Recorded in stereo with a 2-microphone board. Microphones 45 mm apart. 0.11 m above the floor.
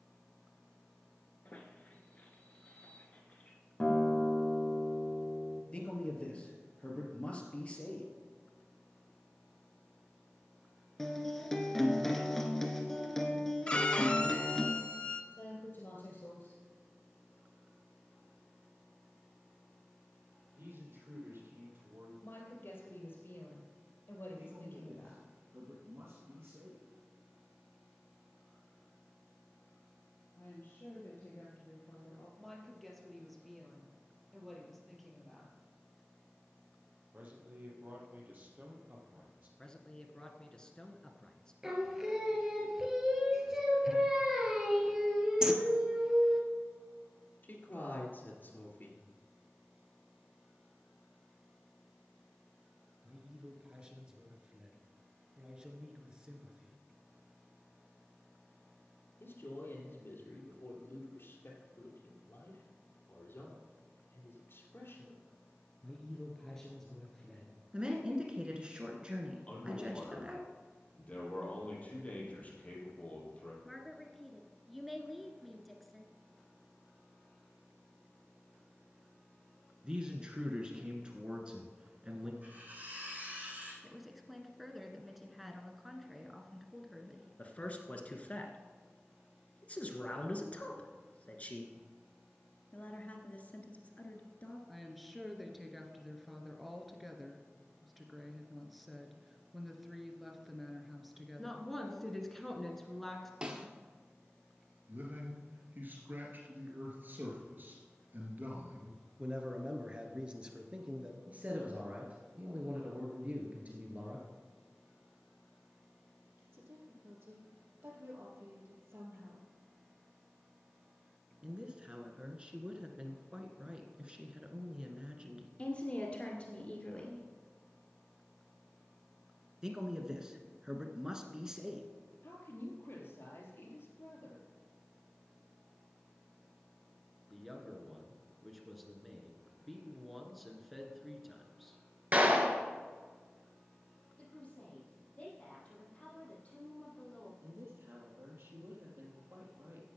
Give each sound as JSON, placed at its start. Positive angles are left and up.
{"t": 1.4, "sound": "a squeak", "side_deg": 35, "distance_m": 1.4}
{"t": 3.8, "sound": "a guitar", "side_deg": 15, "distance_m": 3.0}
{"t": 5.7, "sound": "a man speaking", "side_deg": 25, "distance_m": 2.5}
{"t": 11.0, "sound": "a guitar", "side_deg": 5, "distance_m": 1.3}
{"t": 13.7, "sound": "a violin", "side_deg": 30, "distance_m": 0.5}
{"t": 15.3, "sound": "a woman speaking", "side_deg": 55, "distance_m": 2.0}
{"t": 20.5, "sound": "a man speaking", "side_deg": -65, "distance_m": 4.5}
{"t": 22.2, "sound": "a woman speaking", "side_deg": 60, "distance_m": 2.5}
{"t": 24.4, "sound": "a man speaking", "side_deg": -60, "distance_m": 2.5}
{"t": 30.4, "sound": "a woman speaking", "side_deg": 50, "distance_m": 2.5}
{"t": 32.4, "sound": "a woman speaking", "side_deg": 0, "distance_m": 3.0}
{"t": 37.1, "sound": "a man speaking", "side_deg": -40, "distance_m": 3.0}
{"t": 39.6, "sound": "a man speaking", "side_deg": 15, "distance_m": 1.3}
{"t": 41.6, "sound": "singing", "side_deg": -15, "distance_m": 1.9}
{"t": 45.4, "sound": "a bird", "side_deg": -20, "distance_m": 1.1}
{"t": 47.4, "sound": "a man speaking", "side_deg": 45, "distance_m": 2.0}
{"t": 53.0, "sound": "a man speaking", "side_deg": -20, "distance_m": 2.0}
{"t": 59.2, "sound": "a man speaking", "side_deg": 60, "distance_m": 3.0}
{"t": 65.8, "sound": "a man speaking", "side_deg": 10, "distance_m": 1.8}
{"t": 67.7, "sound": "a woman speaking", "side_deg": -20, "distance_m": 1.3}
{"t": 69.5, "sound": "a man speaking", "side_deg": 30, "distance_m": 3.5}
{"t": 73.7, "sound": "a woman speaking", "side_deg": 0, "distance_m": 1.3}
{"t": 79.8, "sound": "a man speaking", "side_deg": -20, "distance_m": 1.3}
{"t": 82.4, "sound": "cutlery clinking", "side_deg": -40, "distance_m": 3.5}
{"t": 83.8, "sound": "a woman speaking", "side_deg": -5, "distance_m": 1.3}
{"t": 87.4, "sound": "a man speaking", "side_deg": 30, "distance_m": 1.4}
{"t": 92.7, "sound": "a woman speaking", "side_deg": 35, "distance_m": 1.5}
{"t": 94.7, "sound": "a woman speaking", "side_deg": -5, "distance_m": 1.5}
{"t": 101.4, "sound": "a woman speaking", "side_deg": 5, "distance_m": 1.6}
{"t": 103.4, "sound": "a snare drum", "side_deg": -20, "distance_m": 1.3}
{"t": 104.9, "sound": "a man speaking", "side_deg": -45, "distance_m": 2.0}
{"t": 109.2, "sound": "a man speaking", "side_deg": -25, "distance_m": 1.6}
{"t": 111.3, "sound": "a man speaking", "side_deg": -35, "distance_m": 1.9}
{"t": 116.4, "sound": "a woman speaking", "side_deg": -65, "distance_m": 3.5}
{"t": 121.4, "sound": "a woman speaking", "side_deg": -25, "distance_m": 1.3}
{"t": 125.6, "sound": "a woman speaking", "side_deg": 30, "distance_m": 1.5}
{"t": 129.6, "sound": "a man speaking", "side_deg": -15, "distance_m": 1.2}
{"t": 132.2, "sound": "a woman speaking", "side_deg": 60, "distance_m": 2.5}
{"t": 137.3, "sound": "a man speaking", "side_deg": -5, "distance_m": 1.7}
{"t": 142.1, "sound": "a clap", "side_deg": -40, "distance_m": 1.4}
{"t": 144.2, "sound": "a woman speaking", "side_deg": 25, "distance_m": 4.0}
{"t": 147.4, "sound": "a woman speaking", "side_deg": -65, "distance_m": 2.5}